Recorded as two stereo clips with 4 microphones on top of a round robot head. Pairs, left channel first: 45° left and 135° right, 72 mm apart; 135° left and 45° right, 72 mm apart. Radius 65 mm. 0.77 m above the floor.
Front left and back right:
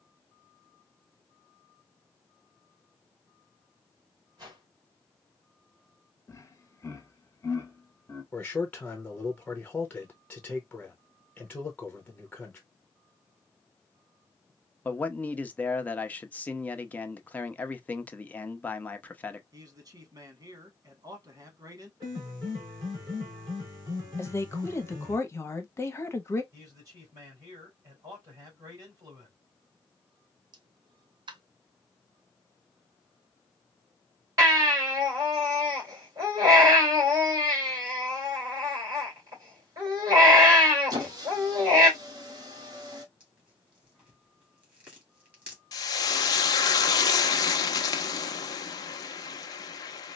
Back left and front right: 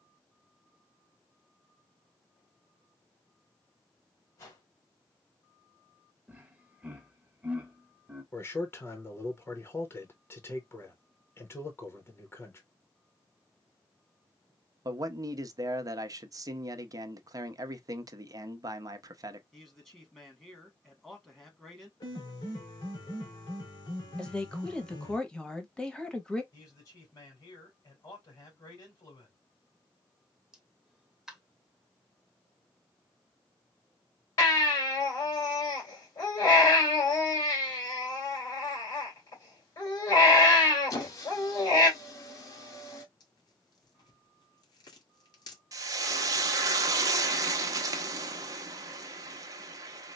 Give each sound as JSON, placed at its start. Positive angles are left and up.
{"t": 4.4, "sound": "a whoosh", "azimuth_deg": -175, "distance_m": 2.0}
{"t": 6.3, "sound": "laughter", "azimuth_deg": 20, "distance_m": 1.3}
{"t": 8.3, "sound": "a man speaking", "azimuth_deg": 100, "distance_m": 0.9}
{"t": 14.8, "sound": "a man speaking", "azimuth_deg": -20, "distance_m": 0.8}
{"t": 19.5, "sound": "a man speaking", "azimuth_deg": -145, "distance_m": 1.5}
{"t": 22.0, "sound": "a piano", "azimuth_deg": 175, "distance_m": 2.5}
{"t": 24.2, "sound": "a woman speaking", "azimuth_deg": 65, "distance_m": 1.1}
{"t": 26.5, "sound": "a man speaking", "azimuth_deg": 180, "distance_m": 3.0}
{"t": 30.5, "sound": "a pop", "azimuth_deg": -130, "distance_m": 0.8}
{"t": 34.4, "sound": "a baby crying", "azimuth_deg": 175, "distance_m": 3.0}
{"t": 40.9, "sound": "a squeak", "azimuth_deg": -175, "distance_m": 1.3}
{"t": 43.2, "sound": "tearing paper", "azimuth_deg": 155, "distance_m": 2.0}
{"t": 45.7, "sound": "frying", "azimuth_deg": 5, "distance_m": 0.6}